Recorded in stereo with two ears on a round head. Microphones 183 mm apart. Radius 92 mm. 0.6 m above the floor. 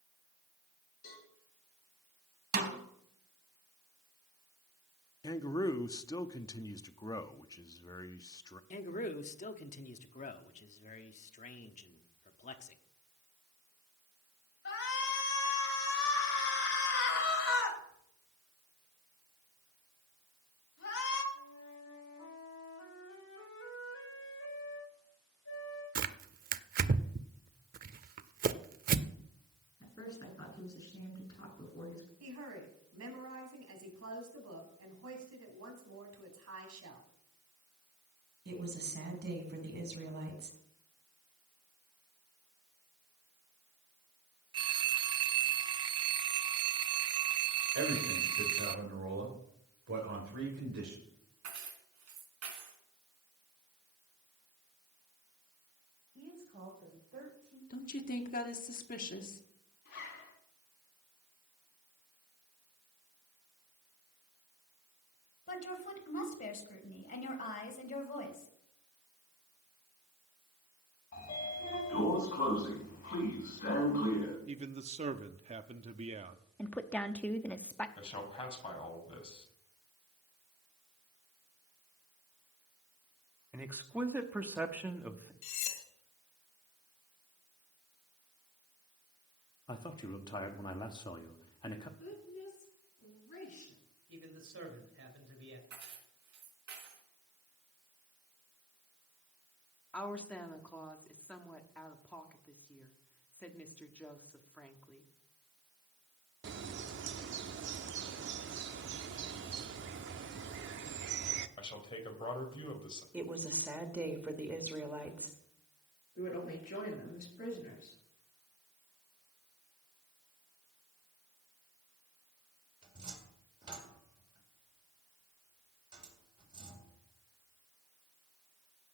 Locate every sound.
1.0 s a cowbell: 45° left (ahead or behind), 8 m
2.5 s a snare drum: 55° right (ahead or behind), 2.5 m
5.2 s a man speaking: 20° left (ahead or behind), 0.6 m
8.7 s a man speaking: 35° left (ahead or behind), 0.9 m
14.7 s a shout: 60° left (ahead or behind), 3 m
21.3 s a flute: 70° left (ahead or behind), 4 m
25.9 s tearing paper: 45° right (ahead or behind), 0.6 m
29.8 s a woman speaking: 20° left (ahead or behind), 7.5 m
32.2 s a woman speaking: 80° right, 3.5 m
38.5 s a woman speaking: 55° right (ahead or behind), 4 m
44.5 s a phone ringing: 20° right (ahead or behind), 0.5 m
47.8 s a man speaking: 70° right (ahead or behind), 3 m
51.4 s keys jangling: 80° right, 3.5 m
56.1 s a woman speaking: 45° right (ahead or behind), 3 m
57.7 s a woman speaking: 45° left (ahead or behind), 1.5 m
59.9 s a zipper: 60° left (ahead or behind), 4 m
65.5 s a woman speaking: 40° left (ahead or behind), 3 m
71.1 s a sliding door: 45° left (ahead or behind), 4.5 m
74.5 s a man speaking: 30° right (ahead or behind), 0.7 m
76.6 s a woman speaking: 5° left (ahead or behind), 0.6 m
78.0 s a man speaking: 30° left (ahead or behind), 3 m
83.5 s a man speaking: 10° right (ahead or behind), 0.9 m
85.4 s cutlery clinking: 65° left (ahead or behind), 1.8 m
89.7 s a man speaking: 20° left (ahead or behind), 1.1 m
92.0 s a woman speaking: 40° left (ahead or behind), 8 m
94.1 s a man speaking: 65° right (ahead or behind), 3 m
95.7 s keys jangling: 55° right (ahead or behind), 5 m
99.9 s a woman speaking: 5° left (ahead or behind), 1.3 m
106.4 s a bird: 55° right (ahead or behind), 0.8 m
111.6 s a man speaking: 25° left (ahead or behind), 2.5 m
113.1 s a woman speaking: 5° right (ahead or behind), 1.7 m
116.2 s a woman speaking: 45° left (ahead or behind), 7.5 m
122.8 s a cupboard door: 25° right (ahead or behind), 2.5 m